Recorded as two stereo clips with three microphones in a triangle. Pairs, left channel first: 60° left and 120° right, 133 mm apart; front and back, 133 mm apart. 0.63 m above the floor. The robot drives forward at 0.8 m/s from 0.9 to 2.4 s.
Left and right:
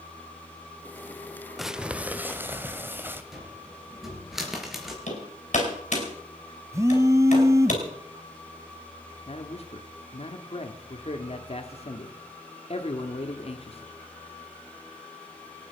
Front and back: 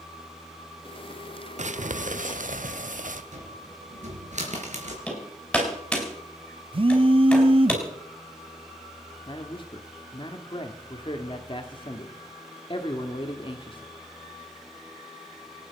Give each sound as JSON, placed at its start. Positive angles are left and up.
{"t": 1.6, "sound": "crumpling", "azimuth_deg": 150, "distance_m": 0.6}
{"t": 3.3, "sound": "a cupboard door", "azimuth_deg": 150, "distance_m": 4.5}
{"t": 5.1, "sound": "hammering", "azimuth_deg": 85, "distance_m": 4.5}
{"t": 6.7, "sound": "a phone buzzing", "azimuth_deg": -175, "distance_m": 0.7}
{"t": 9.3, "sound": "a man speaking", "azimuth_deg": 40, "distance_m": 1.6}